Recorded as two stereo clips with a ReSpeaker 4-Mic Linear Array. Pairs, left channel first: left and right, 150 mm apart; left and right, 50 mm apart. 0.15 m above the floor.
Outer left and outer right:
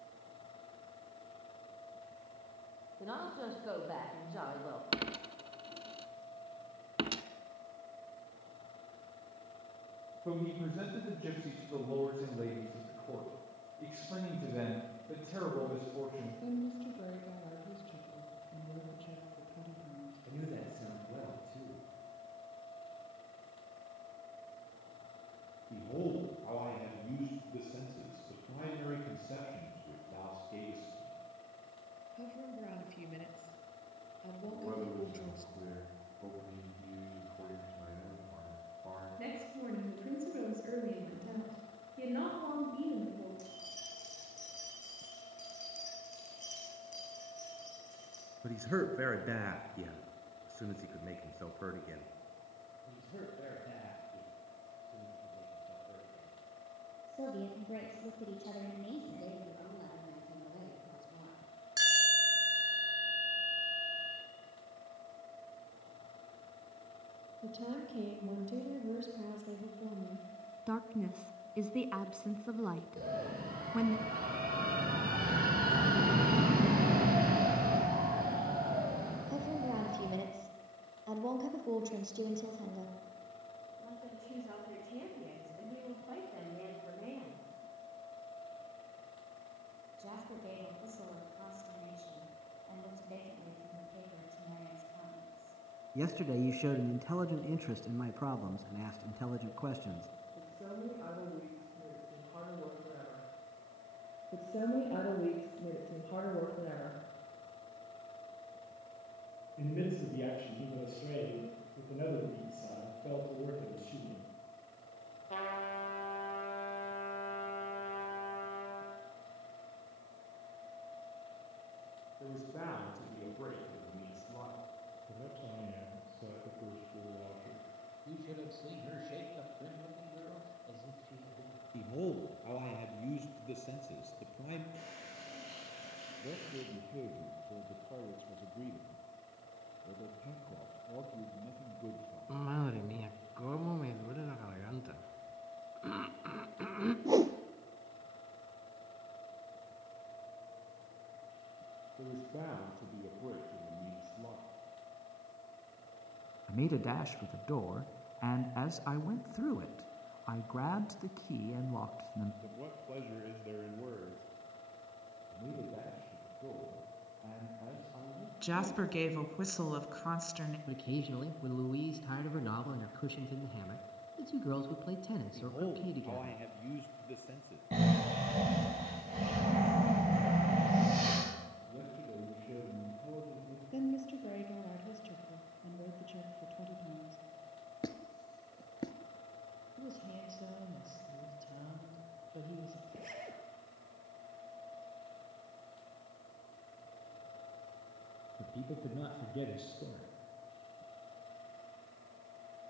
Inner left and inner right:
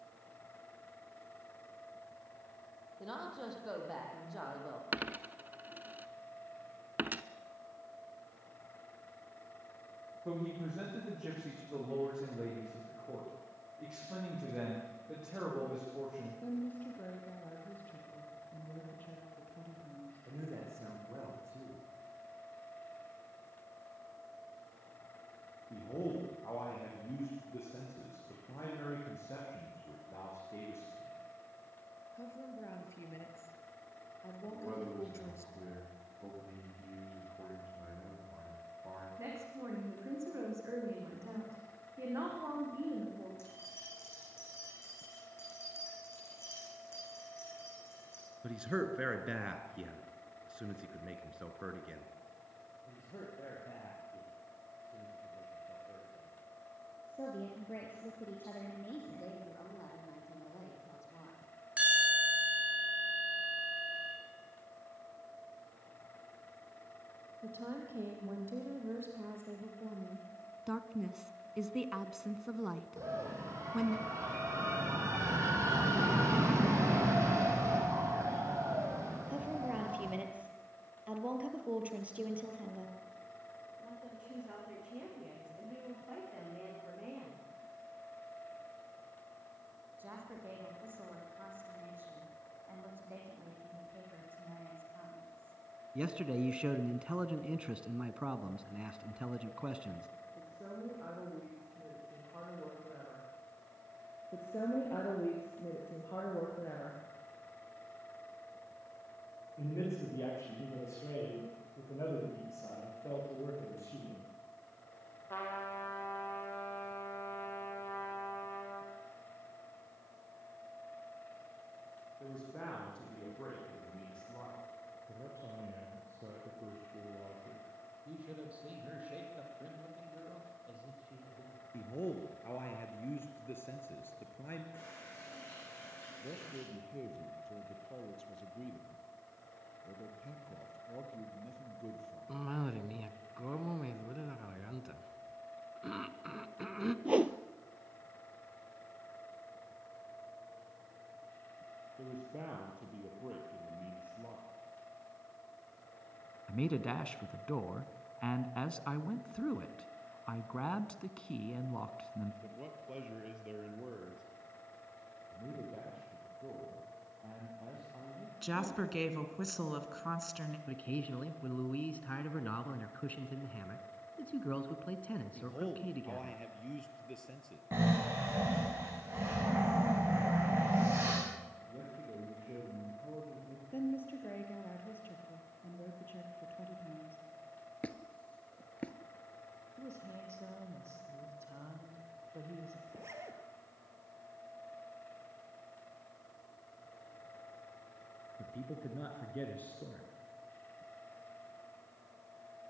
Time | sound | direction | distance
3.0 | a woman speaking | 10° right (ahead or behind) | 6.5 m
4.9 | a dropped coin | 40° right (ahead or behind) | 0.8 m
10.2 | a man speaking | 15° right (ahead or behind) | 7.5 m
16.4 | a woman speaking | 35° left (ahead or behind) | 5 m
20.2 | a man speaking | 65° right (ahead or behind) | 8.5 m
25.7 | a man speaking | 65° left (ahead or behind) | 6 m
32.1 | a woman speaking | 60° left (ahead or behind) | 3.5 m
34.5 | a man speaking | 25° right (ahead or behind) | 8 m
39.2 | a woman speaking | 70° right (ahead or behind) | 9.5 m
43.4 | keys jangling | 55° left (ahead or behind) | 7.5 m
48.4 | a man speaking | 20° right (ahead or behind) | 2.5 m
52.9 | a man speaking | 75° left (ahead or behind) | 5 m
57.1 | a woman speaking | 45° left (ahead or behind) | 3 m
59.1 | a woman speaking | 75° left (ahead or behind) | 7.5 m
61.8 | a bell | 25° right (ahead or behind) | 6 m
67.4 | a woman speaking | 50° right (ahead or behind) | 5 m
70.7 | a woman speaking | 10° right (ahead or behind) | 1.2 m
73.0 | a scream | 75° right (ahead or behind) | 6.5 m
79.3 | a woman speaking | 30° right (ahead or behind) | 3 m
83.8 | a woman speaking | 20° right (ahead or behind) | 9 m
90.0 | a woman speaking | 40° right (ahead or behind) | 6 m
96.0 | a man speaking | 20° right (ahead or behind) | 1.3 m
100.4 | a woman speaking | 25° right (ahead or behind) | 6.5 m
104.3 | a woman speaking | 50° left (ahead or behind) | 3.5 m
109.6 | a man speaking | 70° left (ahead or behind) | 8 m
115.3 | a trumpet | 55° left (ahead or behind) | 4 m
122.2 | a man speaking | 20° left (ahead or behind) | 7.5 m
125.1 | a man speaking | 70° right (ahead or behind) | 4.5 m
128.1 | a man speaking | 30° right (ahead or behind) | 6 m
131.7 | a man speaking | 50° left (ahead or behind) | 2.5 m
134.7 | a running tap | 45° left (ahead or behind) | 8.5 m
136.2 | a man speaking | 10° left (ahead or behind) | 3 m
142.3 | a cough | 10° right (ahead or behind) | 1.3 m
147.1 | a whoosh | 25° right (ahead or behind) | 0.9 m
152.0 | a man speaking | 30° right (ahead or behind) | 3 m
156.5 | a man speaking | 20° left (ahead or behind) | 1.1 m
162.4 | a man speaking | 15° right (ahead or behind) | 2.5 m
165.3 | a man speaking | 15° right (ahead or behind) | 4 m
168.4 | a woman speaking | centre (ahead or behind) | 1.8 m
170.7 | a man speaking | 30° left (ahead or behind) | 1.7 m
175.3 | a man speaking | 15° left (ahead or behind) | 2.5 m
177.7 | snoring | 50° right (ahead or behind) | 9.5 m
181.7 | a man speaking | 45° right (ahead or behind) | 5.5 m
183.7 | a woman speaking | 45° left (ahead or behind) | 4 m
187.8 | a squeak | 30° left (ahead or behind) | 1.1 m
189.8 | a woman speaking | 60° right (ahead or behind) | 4.5 m
192.9 | a zipper | 70° right (ahead or behind) | 2 m
198.4 | a man speaking | 35° left (ahead or behind) | 2.5 m